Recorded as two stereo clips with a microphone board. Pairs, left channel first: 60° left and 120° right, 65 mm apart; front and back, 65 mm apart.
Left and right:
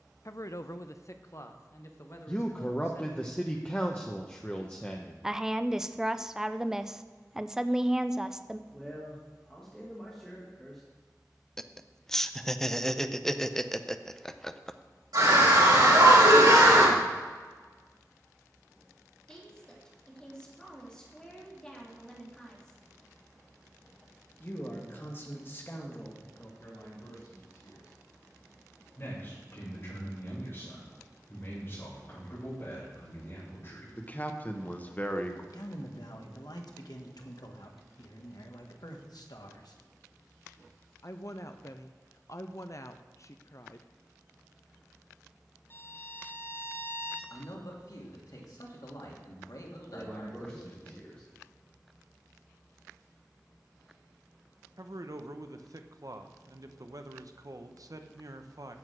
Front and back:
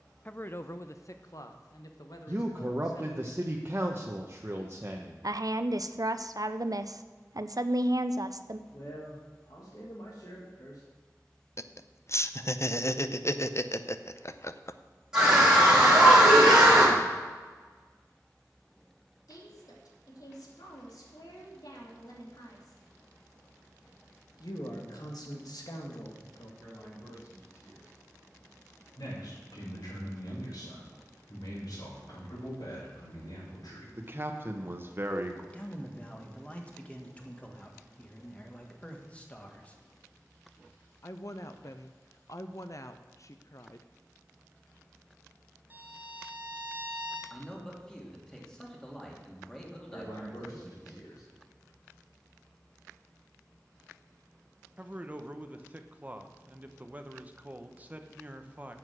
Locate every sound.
0.2 s a man speaking: 55° left, 0.5 m; by 3.3 s 10° left, 1.9 m
2.3 s a man speaking: 130° left, 0.8 m
5.2 s a woman speaking: 160° left, 0.6 m
8.7 s a man speaking: 20° right, 1.8 m
11.6 s laughter: 20° right, 0.6 m
15.1 s a scream: 100° right, 3 m
19.3 s a woman speaking: 15° right, 2.5 m
24.4 s a man speaking: 5° left, 2.0 m
26.6 s a man speaking: 35° left, 5.5 m
29.0 s a man speaking: 10° left, 5.5 m
34.0 s a man speaking: 125° left, 1.2 m
35.5 s a man speaking: 70° left, 1.5 m
41.0 s a woman speaking: 30° left, 0.6 m
45.7 s a violin: 115° left, 1.0 m
47.3 s a man speaking: 80° left, 2.5 m
49.9 s a man speaking: 10° right, 4 m
54.8 s a man speaking: 120° right, 0.8 m